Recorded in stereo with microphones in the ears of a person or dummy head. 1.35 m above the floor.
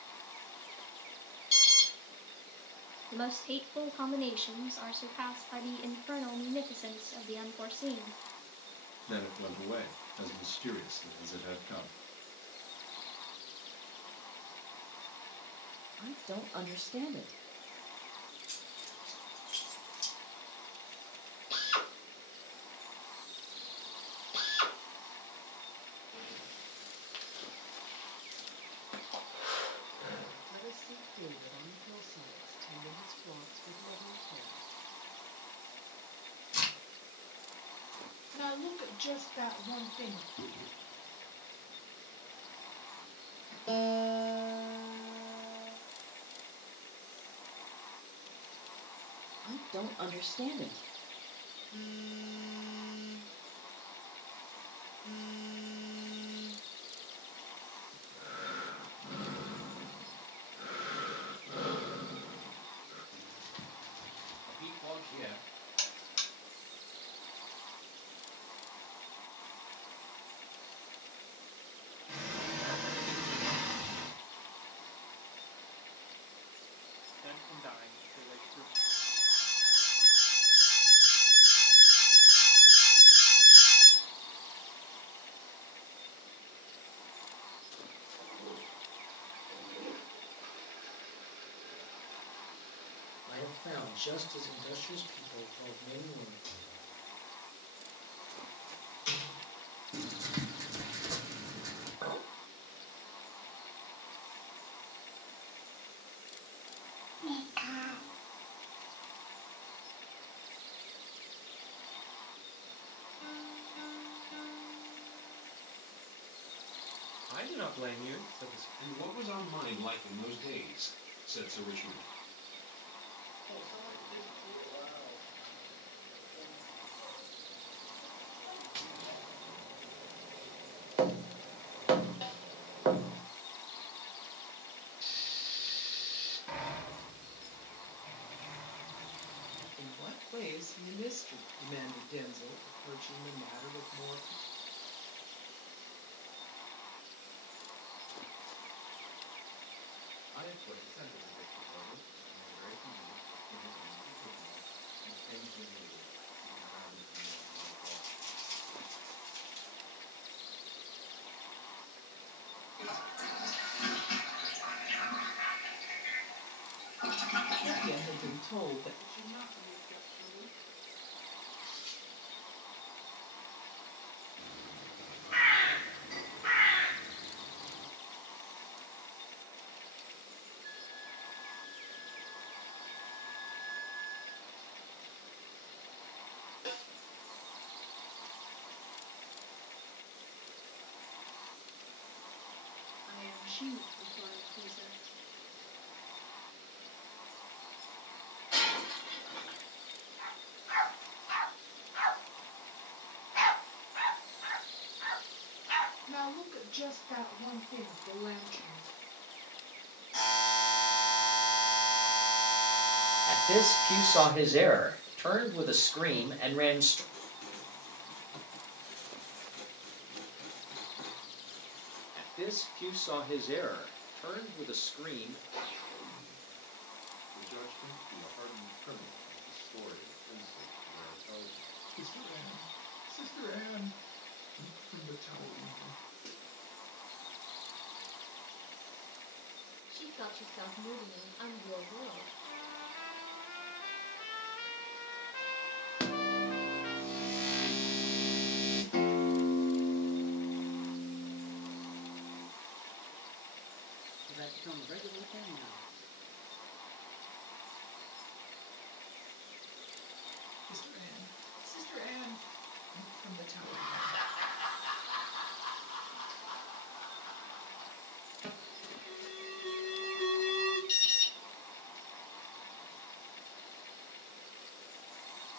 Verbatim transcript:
The most hateful combinations are surpassed by the infernal munificence of the unforeseen. Then it went away, as mysteriously as it had come. I don't understand it. Let us seek David on the hillsides, tending his flocks with loving care. Now look at just that one thing. I don't understand it. A pequod here. Dead and dying, they lay through. I have found just as industrious people both men and women. I do not blame you, said the Sir. And what was our mind like in those days? Said Sir Richmond. In what way is he a mystery? Demanded Denzil, approaching the matter with more. I have put a sentence against the proposal, and made a very convenient, printed on an equal cloth, and strangely labeled, with an Arabic numeral on the cloth. Lydia had been told that it should not be objectionable. I am she, replied Caesar. Now look at just that one thing, the lantern. At this, Pew saw his error, turned with a scream, and ran straight. At this, Pew saw his error, turned with a scream. We judged him to be a hardened criminal with a story of instinct and rare intelligence. Sister Anne, Sister Anne, bring the towel over. She felt herself moving in an unreal world. Has that become a regular thing now? Sister Anne, Sister Anne, from the tower.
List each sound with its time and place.
1.5 s an alarm: 35° left (ahead or behind), 0.9 m
3.1 s a woman speaking: 10° right (ahead or behind), 0.5 m
9.1 s a man speaking: 70° left (ahead or behind), 0.9 m
16.0 s a woman speaking: 5° right (ahead or behind), 0.5 m
18.5 s keys jangling: 55° left (ahead or behind), 1.4 m
21.5 s a drill: 40° left (ahead or behind), 1.0 m
26.1 s breathing: 65° left (ahead or behind), 0.7 m
30.5 s a woman speaking: 65° right (ahead or behind), 0.5 m
36.5 s a crack: 65° left (ahead or behind), 1.6 m
38.3 s a woman speaking: 40° left (ahead or behind), 0.5 m
40.4 s chewing: 40° left (ahead or behind), 1.6 m
43.7 s a guitar: 5° left (ahead or behind), 0.8 m
49.4 s a woman speaking: 30° right (ahead or behind), 0.5 m
51.7 s a phone buzzing: 45° left (ahead or behind), 0.7 m
57.9 s breathing: 60° left (ahead or behind), 0.8 m
63.1 s writing: 45° left (ahead or behind), 0.8 m
64.5 s a man speaking: 15° left (ahead or behind), 1.3 m
65.8 s a buzzer: 65° left (ahead or behind), 1.4 m
72.1 s a sliding door: centre (ahead or behind), 0.8 m
77.2 s a man speaking: centre (ahead or behind), 0.8 m
78.8 s an alarm: centre (ahead or behind), 0.7 m
88.2 s a toilet flushing: 40° right (ahead or behind), 0.8 m
93.3 s a man speaking: 60° left (ahead or behind), 1.0 m
96.4 s a rattle: 70° left (ahead or behind), 1.2 m
99.9 s writing: 10° right (ahead or behind), 0.5 m
102.0 s a clink: 45° right (ahead or behind), 0.7 m
107.2 s a child speaking: 5° left (ahead or behind), 0.6 m
113.2 s a piano: 35° left (ahead or behind), 1.1 m
117.3 s a man speaking: 10° right (ahead or behind), 0.8 m
118.8 s a man speaking: 40° left (ahead or behind), 1.6 m
123.5 s a microwave: 60° left (ahead or behind), 1.2 m
128.8 s tapping: 40° right (ahead or behind), 0.6 m
132.2 s a snare drum: 15° left (ahead or behind), 0.6 m
135.0 s frying: 55° left (ahead or behind), 0.8 m
136.5 s a sliding door: centre (ahead or behind), 0.8 m
139.8 s a woman speaking: 45° left (ahead or behind), 0.8 m
150.3 s a man speaking: 60° left (ahead or behind), 1.1 m
157.1 s crumpling: 60° left (ahead or behind), 1.5 m
162.8 s a toilet flushing: 85° left, 0.8 m
167.6 s a woman speaking: 40° left (ahead or behind), 0.9 m
169.0 s a woman speaking: 65° left (ahead or behind), 1.2 m
171.6 s tearing paper: 35° left (ahead or behind), 1.6 m
174.4 s a bird: 50° left (ahead or behind), 1.1 m
180.6 s a flute: 25° right (ahead or behind), 1.1 m
186.7 s a snare drum: 55° left (ahead or behind), 0.9 m
193.1 s a woman speaking: 10° right (ahead or behind), 0.6 m
198.5 s breaking glass: 25° left (ahead or behind), 1.4 m
200.2 s a dog barking: 60° left (ahead or behind), 1.5 m
206.1 s a woman speaking: 65° left (ahead or behind), 1.3 m
210.1 s a buzzer: 60° left (ahead or behind), 1.4 m
213.3 s a man speaking: 5° right (ahead or behind), 1.0 m
217.1 s writing: 75° left (ahead or behind), 0.9 m
222.1 s a man speaking: 10° left (ahead or behind), 0.7 m
225.5 s a whoosh: 50° left (ahead or behind), 1.5 m
227.3 s a man speaking: 75° left (ahead or behind), 1.0 m
232.0 s a man speaking: 75° left (ahead or behind), 0.5 m
236.2 s a snare drum: 35° left (ahead or behind), 1.0 m
239.9 s a woman speaking: 55° left (ahead or behind), 1.1 m
242.4 s a trumpet: 70° left (ahead or behind), 0.7 m
246.0 s a microwave: 5° left (ahead or behind), 0.6 m
248.9 s a guitar: 60° left (ahead or behind), 0.7 m
254.3 s a woman speaking: 75° left (ahead or behind), 1.5 m
260.7 s a man speaking: 60° left (ahead or behind), 1.5 m
263.6 s laughter: 25° left (ahead or behind), 0.8 m
268.4 s an alarm: 10° right (ahead or behind), 0.8 m
270.9 s an alarm: 45° left (ahead or behind), 1.4 m